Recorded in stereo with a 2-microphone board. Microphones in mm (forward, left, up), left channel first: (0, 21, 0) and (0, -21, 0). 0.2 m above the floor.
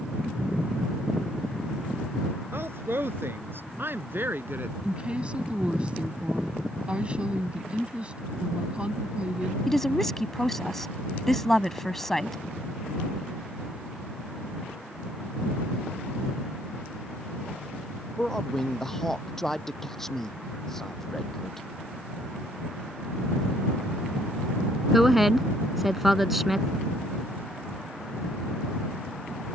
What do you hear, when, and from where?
2.5 s a woman speaking: 65° right (ahead or behind); by 4.7 s 55° right (ahead or behind)
4.8 s a woman speaking: 30° right (ahead or behind)
9.7 s a woman speaking: 10° left (ahead or behind)
18.2 s a man speaking: 5° left (ahead or behind)
24.9 s a woman speaking: 5° right (ahead or behind)